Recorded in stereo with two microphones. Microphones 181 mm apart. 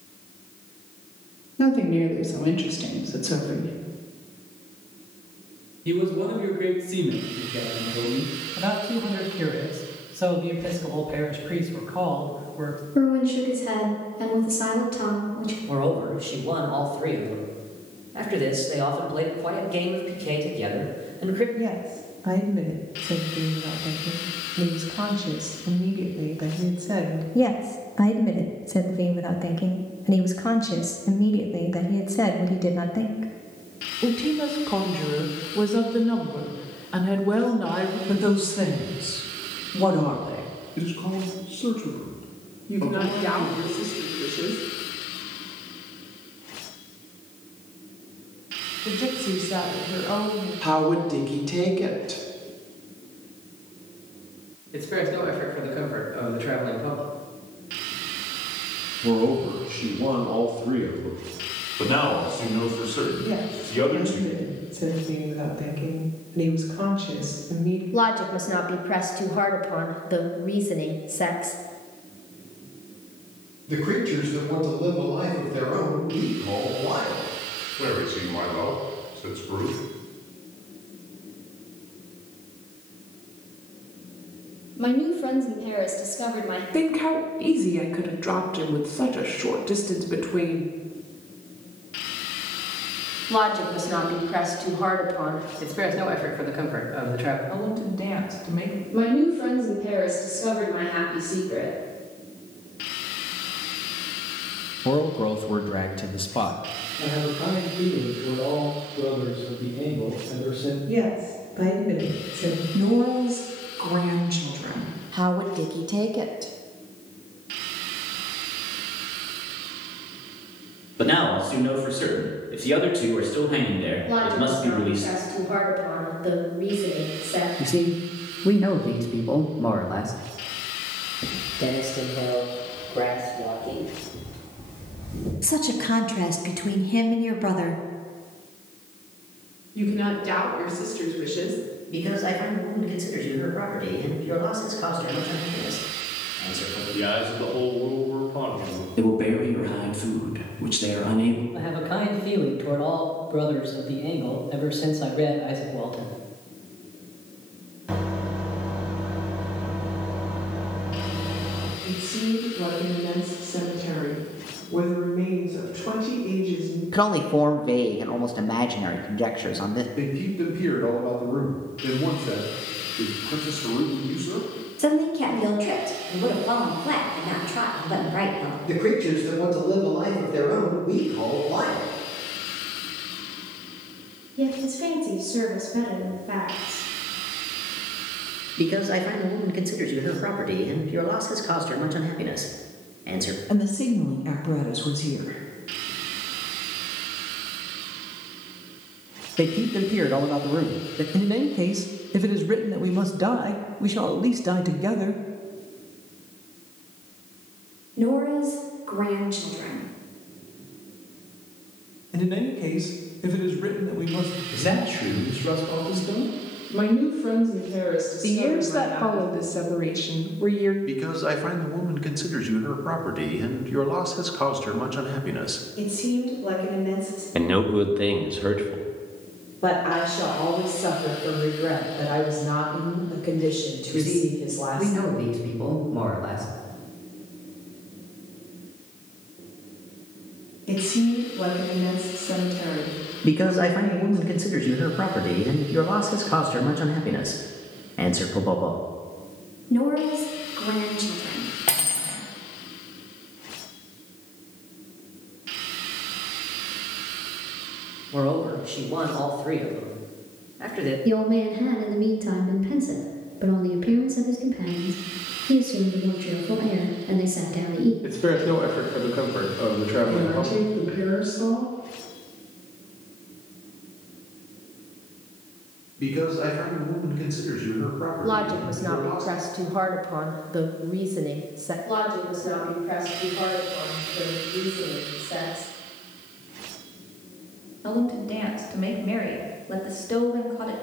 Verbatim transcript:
Nothing nearly so interesting, said Sophie. He was one of your great seamen, the captain told me. About two hundred curates, so the Episcopal parish priests were called, were... Erwin shook his head, and with a silent tongue, which... Moreover, she won all three of them. After this, they often played a quiet game of piquet together, and Crip... Yes, I admit it, said Dean without thinking. He was conscious immediately that he had said... Yes, I admit it, said Levine without thinking, and he was conscious immediately that he had said what he did not think. Ultima's conjurer was of the number, and had well nigh... But those things, what are they? It is called surgery. You cannot doubt your sister's wishes. The gypsy sat at her own... How would Dickie take it? It spares no effort for the comfort of the traveling public. Moreover, she won all three of them. But now she knows for certain. Yes. The other two... said Dean without thinking, and he was conscious immediately. Logic must not be pressed too hard upon, though reasoning, sex. The creatures that want to live a life of their own we call wild. Where is he, my love? Said Spruce. My new friends in Paris discovered my... Think how easy I could have dropped him with such a short distance between... Logic must not be pressed too hard upon. It spares no effort for the comfort of the traveler. I want to dance to make... My new friends in Paris discovered my happy secret. Oral growth were dragged to the spot. I have a kind feeling toward all brothers of the angle ever since... Yes, I admit it, said Norrell's grandchildren. How would Dickie take it? But now I'll soon know for certain. If the other two are still hanging there, Logic it must be released. Pressed too hard upon the reasoning set. You see, we know these people, more or less. Denniston Hill, grass walking. Such a contrast between him and your brother. You cannot doubt your sister's wishes. Because I find a woman considers you her property, and your loss has caused her much unhappiness. Answer from the eyes of the whole world were upon you. They will bury or hide food, which they are unable. I have a kind feeling toward all brothers of the angle ever since I read Isaac Walton. It seemed like an immense cemetery, with the remains of twenty ages. You can only form vague and almost imaginary conjectures on this. They peeped and peered all about the room. Then one said, "Is Princess Harut with you, sir?" Suddenly Catfield tripped and would have fallen flat and not trot but bright help. The creatures that want to live a life of their own we call wild. Yet his fancies serve us better than facts. Because I find a woman considers you her property, and your loss has caused her much unhappiness. Answer. And the signaling apparatus was here. They peeped and peered all about the room. In any case, if it is written that we must die, we shall at least die together. Nora's grandchildren. And in any case, if it is written that we must... Is that true, Miss Roswell? My new friends in Paris... The years that followed this separation were years... Because I find the woman considers you her property, and your loss has caused her much unhappiness. It seemed like an immense... And no good thing is hurtful. But I shall always suffer from regret that I was not in a condition to receive his last... We know these people, more or less. It seemed like an immense cemetery. Because I find a woman considers you her property, and your loss has caused her much unhappiness. Answer Popopo. Nora's grandchildren. Moreover, she won all three of them. After this... The old man had, in the meantime, been pensive, but on the appearance of his companions, he assumed a more cheerful air, and they sat down to eat. It spares no effort for the comfort of the traveling public. Can I take the parasol? Because I find a woman considers you her property. Logic must not be pressed too hard upon the reasoning set. Logic must not be pressed too hard upon the reasoning sets. Ellen to dance, to make merry, let the stove and cottage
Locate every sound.
1.6 s a woman speaking: 35° left (ahead or behind), 1.3 m
5.8 s a man speaking: 60° right (ahead or behind), 2.5 m
8.6 s a man speaking: 10° right (ahead or behind), 1.0 m
12.9 s a woman speaking: 50° left (ahead or behind), 2.0 m
15.7 s a man speaking: 30° right (ahead or behind), 1.6 m
21.6 s a woman speaking: 20° right (ahead or behind), 0.9 m
27.4 s a woman speaking: 20° left (ahead or behind), 0.6 m
34.0 s a woman speaking: 5° left (ahead or behind), 0.9 m
38.1 s a woman speaking: 30° left (ahead or behind), 1.1 m
40.8 s a man speaking: 40° left (ahead or behind), 1.0 m
42.7 s a woman speaking: 20° left (ahead or behind), 1.2 m
48.9 s a woman speaking: 25° left (ahead or behind), 1.3 m
50.6 s a woman speaking: centre (ahead or behind), 1.6 m
54.7 s a man speaking: 65° left (ahead or behind), 2.5 m
59.0 s a man speaking: 45° right (ahead or behind), 1.3 m
61.8 s a man speaking: 30° left (ahead or behind), 1.9 m
63.2 s a woman speaking: 35° right (ahead or behind), 2 m
67.9 s a woman speaking: 45° left (ahead or behind), 0.8 m
73.7 s a man speaking: 40° right (ahead or behind), 2.5 m
77.8 s a man speaking: 60° left (ahead or behind), 3 m
84.8 s a woman speaking: 30° left (ahead or behind), 1.1 m
86.7 s a woman speaking: 10° left (ahead or behind), 1.2 m
93.3 s a woman speaking: centre (ahead or behind), 1.3 m
95.6 s a man speaking: 10° right (ahead or behind), 1.1 m
97.5 s a woman speaking: 20° left (ahead or behind), 1.6 m
98.9 s a woman speaking: 30° left (ahead or behind), 2.5 m
104.8 s a man speaking: 30° left (ahead or behind), 0.6 m
107.0 s a man speaking: 35° left (ahead or behind), 2 m
110.9 s a woman speaking: 65° right (ahead or behind), 3 m
112.7 s a woman speaking: 60° right (ahead or behind), 1.4 m
115.1 s a woman speaking: 25° right (ahead or behind), 0.6 m
121.0 s a man speaking: 60° left (ahead or behind), 2.0 m
124.1 s a woman speaking: 60° right (ahead or behind), 3 m
127.6 s a man speaking: 15° left (ahead or behind), 0.8 m
131.2 s footsteps: 45° left (ahead or behind), 1.2 m; by 135.3 s 10° left (ahead or behind), 6 m
135.4 s a woman speaking: 55° left (ahead or behind), 0.8 m
139.8 s a woman speaking: 75° left (ahead or behind), 2.5 m
141.9 s a man speaking: 45° left (ahead or behind), 3 m
146.9 s a man speaking: 60° left (ahead or behind), 2 m
149.0 s a man speaking: 60° left (ahead or behind), 1.4 m
151.5 s a man speaking: 30° left (ahead or behind), 1.4 m
157.9 s a microwave: 5° right (ahead or behind), 1.0 m
161.8 s a woman speaking: 45° left (ahead or behind), 2 m
166.9 s a man speaking: 25° left (ahead or behind), 0.5 m
170.0 s a man speaking: 60° left (ahead or behind), 1.7 m
174.8 s a woman speaking: 55° left (ahead or behind), 2.0 m
178.7 s a man speaking: 70° left (ahead or behind), 3 m
184.4 s a woman speaking: 55° right (ahead or behind), 1.2 m
188.6 s a man speaking: 60° right (ahead or behind), 0.9 m
193.5 s a woman speaking: 35° left (ahead or behind), 0.5 m
199.4 s a man speaking: 15° right (ahead or behind), 0.6 m
201.1 s a man speaking: 20° right (ahead or behind), 0.5 m
208.0 s a woman speaking: 45° right (ahead or behind), 2.5 m
212.1 s a man speaking: 25° left (ahead or behind), 1.2 m
214.5 s a man speaking: 55° left (ahead or behind), 1.7 m
216.7 s a woman speaking: 40° left (ahead or behind), 1.3 m
218.2 s a woman speaking: 20° left (ahead or behind), 0.9 m
220.8 s a man speaking: centre (ahead or behind), 0.9 m
225.8 s a woman speaking: 60° left (ahead or behind), 3 m
227.3 s a man speaking: 5° right (ahead or behind), 0.6 m
229.6 s a woman speaking: 45° left (ahead or behind), 1.4 m
233.9 s a man speaking: centre (ahead or behind), 3 m
240.7 s a woman speaking: 55° left (ahead or behind), 1.4 m
243.2 s a man speaking: 15° left (ahead or behind), 0.6 m
249.7 s a woman speaking: 55° left (ahead or behind), 1.6 m
251.7 s cutlery clinking: 40° left (ahead or behind), 0.7 m
258.1 s a man speaking: 5° right (ahead or behind), 1.8 m
261.1 s a woman speaking: 50° right (ahead or behind), 1.2 m
268.0 s a man speaking: 45° left (ahead or behind), 1.0 m
270.0 s a woman speaking: 10° right (ahead or behind), 2.5 m
276.0 s a man speaking: 65° left (ahead or behind), 2 m
278.2 s a woman speaking: 20° right (ahead or behind), 0.5 m
281.9 s a woman speaking: 55° left (ahead or behind), 3.5 m
287.8 s a woman speaking: 45° left (ahead or behind), 1.9 m